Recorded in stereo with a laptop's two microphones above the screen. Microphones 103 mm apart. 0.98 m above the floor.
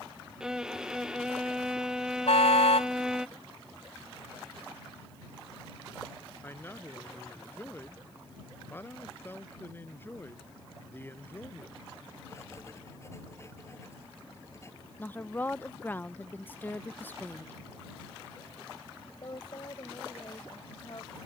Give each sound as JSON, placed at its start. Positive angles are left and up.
{"t": 0.4, "sound": "a violin", "side_deg": -10}
{"t": 2.3, "sound": "a car horn", "side_deg": 85}
{"t": 6.4, "sound": "a man speaking", "side_deg": 20}
{"t": 12.3, "sound": "writing", "side_deg": 25}
{"t": 15.0, "sound": "a woman speaking", "side_deg": 15}
{"t": 19.2, "sound": "a woman speaking", "side_deg": 45}